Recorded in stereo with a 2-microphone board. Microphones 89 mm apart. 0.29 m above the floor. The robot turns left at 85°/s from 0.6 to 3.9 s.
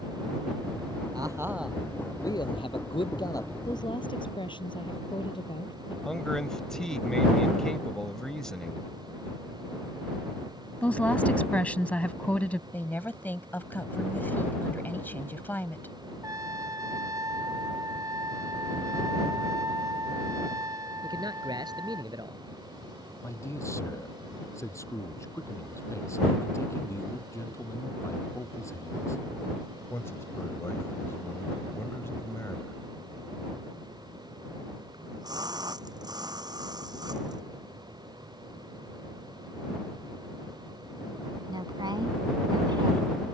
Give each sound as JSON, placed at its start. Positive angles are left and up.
{"t": 1.1, "sound": "a man speaking", "azimuth_deg": -130}
{"t": 3.6, "sound": "a woman speaking", "side_deg": 45}
{"t": 6.0, "sound": "a man speaking", "side_deg": 5}
{"t": 10.8, "sound": "a woman speaking", "side_deg": 15}
{"t": 12.7, "sound": "a woman speaking", "side_deg": 20}
{"t": 16.2, "sound": "a trumpet", "side_deg": -40}
{"t": 21.0, "sound": "a man speaking", "side_deg": -50}
{"t": 23.2, "sound": "a man speaking", "side_deg": 35}
{"t": 29.9, "sound": "a man speaking", "side_deg": 30}
{"t": 34.9, "sound": "a splash", "side_deg": -50}
{"t": 41.5, "sound": "a woman speaking", "side_deg": -55}